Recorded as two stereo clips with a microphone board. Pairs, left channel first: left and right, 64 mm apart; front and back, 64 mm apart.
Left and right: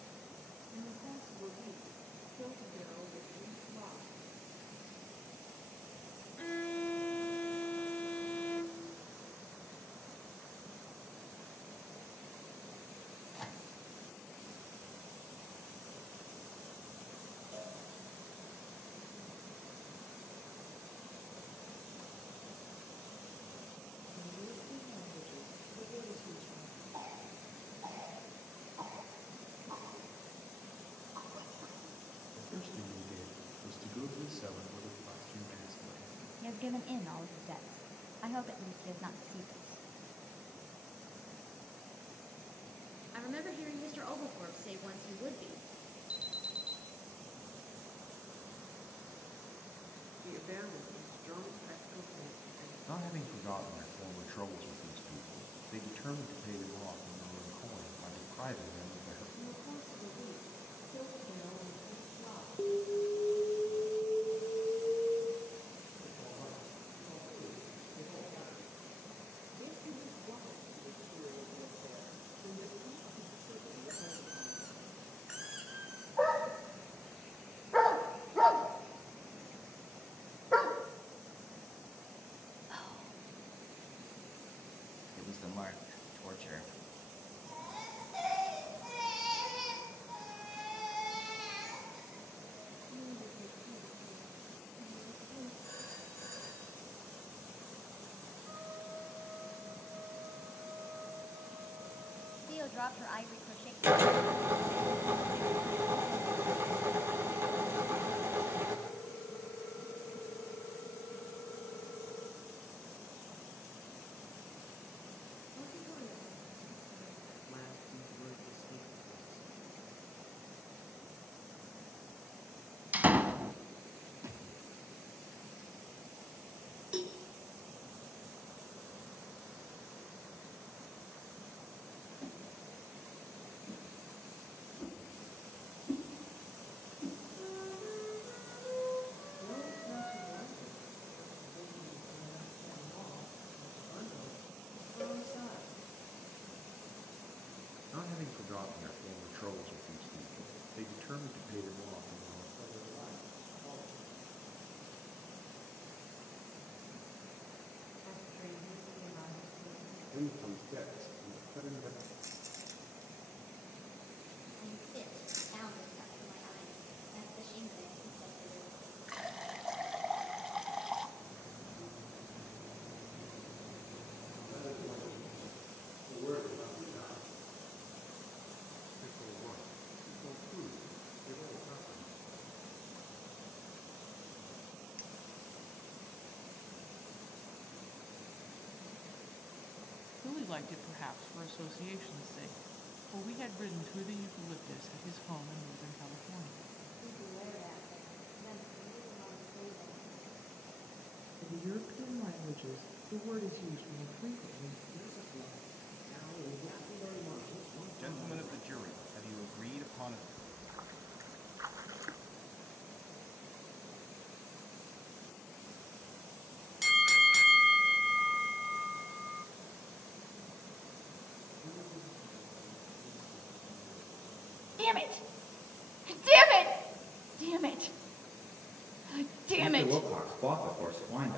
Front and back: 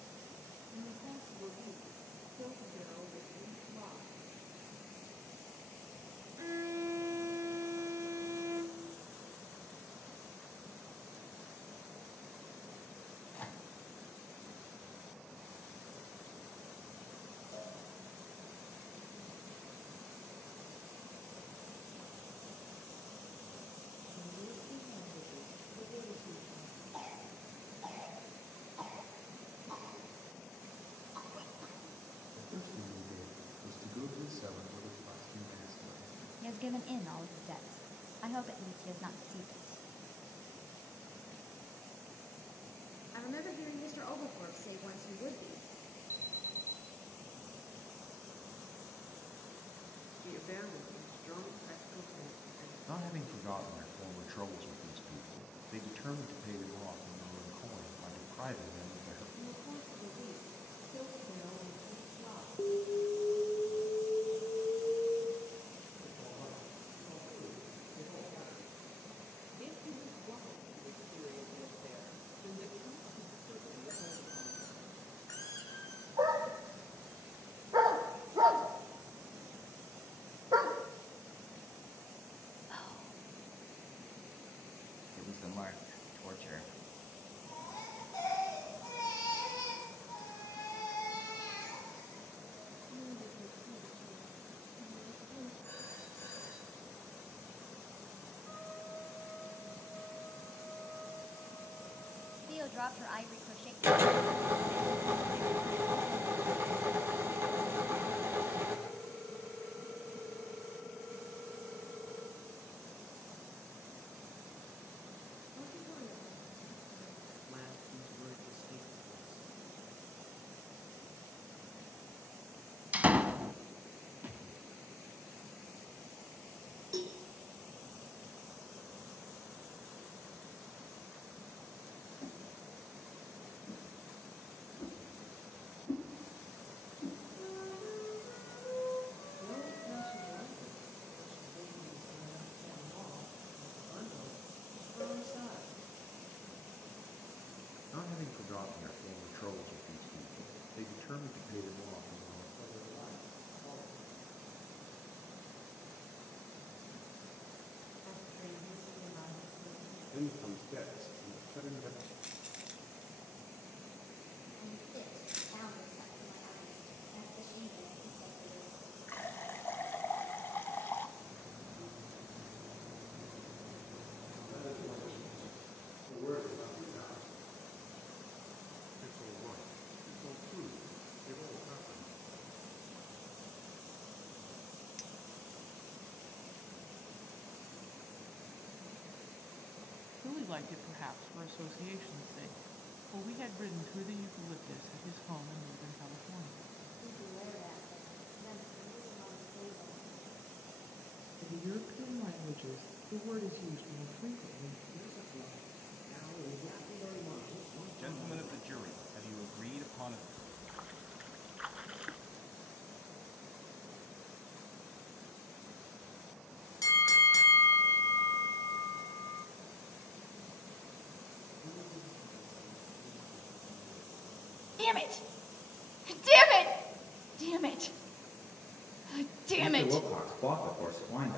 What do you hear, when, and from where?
0.7 s a woman speaking: 145° right, 4.5 m
6.4 s a violin: 150° left, 1.1 m
13.3 s a microwave: 10° left, 1.4 m
17.5 s a cowbell: 25° right, 6.5 m
24.1 s a woman speaking: 5° left, 4.5 m
26.9 s a cough: 105° right, 6 m
32.4 s a man speaking: 170° right, 5 m
36.4 s a woman speaking: 125° right, 1.2 m
43.1 s a woman speaking: 20° right, 2 m
46.1 s an alarm: 25° right, 1.3 m
50.2 s a woman speaking: 50° right, 3 m
52.9 s a man speaking: 95° left, 1.7 m
59.4 s a woman speaking: 60° left, 4.5 m
62.6 s an alarm: 30° left, 1.3 m
66.0 s a man speaking: 45° left, 8.5 m
69.6 s a woman speaking: 105° right, 4 m
73.9 s a squeak: 10° right, 2.5 m
76.2 s a dog barking: 175° left, 2.5 m
82.7 s whispering: 25° right, 1.0 m
85.2 s a man speaking: 30° left, 1.6 m
87.5 s a baby crying: 5° right, 5 m
92.9 s a woman speaking: 70° right, 5.5 m
95.6 s a phone ringing: 50° left, 8.5 m
98.4 s a trumpet: 65° right, 5.5 m
102.5 s a woman speaking: 105° left, 1.0 m
103.8 s a drill: 135° right, 4 m
108.8 s a ringtone: 85° left, 3 m
115.5 s a woman speaking: 45° left, 2.5 m
117.3 s a man speaking: 110° left, 3 m
122.9 s a door slam: 130° right, 0.8 m
124.2 s a thud: 120° right, 3 m
126.9 s a cowbell: 165° right, 1.9 m
132.2 s a whoosh: 10° left, 6 m
137.4 s a flute: straight ahead, 3.5 m
139.4 s a woman speaking: 90° left, 7 m
145.0 s a cowbell: 10° left, 5 m
147.9 s a man speaking: 30° right, 2.5 m
152.6 s a man speaking: 15° left, 5.5 m
158.0 s a woman speaking: 50° left, 8.5 m
160.1 s a man speaking: 85° right, 5.5 m
162.0 s keys jangling: 105° right, 1.8 m
164.6 s a woman speaking: 15° left, 7 m
169.1 s a running tap: 15° right, 1.2 m
171.2 s cutlery clinking: 95° left, 9 m
174.5 s a woman speaking: 40° left, 9.5 m
179.0 s a man speaking: 85° left, 2 m
185.0 s a clink: 90° right, 0.9 m
190.2 s a woman speaking: 160° left, 1.0 m
197.0 s a woman speaking: 50° left, 5 m
201.4 s a woman speaking: 130° right, 2.5 m
204.9 s a man speaking: 45° left, 3.5 m
208.0 s a man speaking: 115° right, 1.0 m
210.4 s a splash: 105° right, 0.7 m
216.8 s a bell: 5° right, 1.2 m
221.5 s a man speaking: 5° right, 8.5 m
224.8 s a shout: 70° right, 1.0 m
229.6 s a man speaking: 40° right, 3.5 m